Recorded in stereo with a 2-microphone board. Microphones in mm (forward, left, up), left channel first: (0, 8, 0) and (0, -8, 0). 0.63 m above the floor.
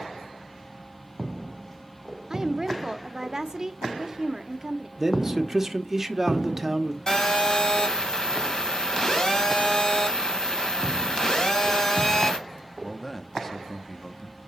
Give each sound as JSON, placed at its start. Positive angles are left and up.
{"t": 2.3, "sound": "a woman speaking", "side_deg": -40, "distance_m": 0.8}
{"t": 5.0, "sound": "a man speaking", "side_deg": -25, "distance_m": 1.0}
{"t": 7.1, "sound": "a phone buzzing", "side_deg": 45, "distance_m": 2.5}
{"t": 12.8, "sound": "a man speaking", "side_deg": 20, "distance_m": 0.6}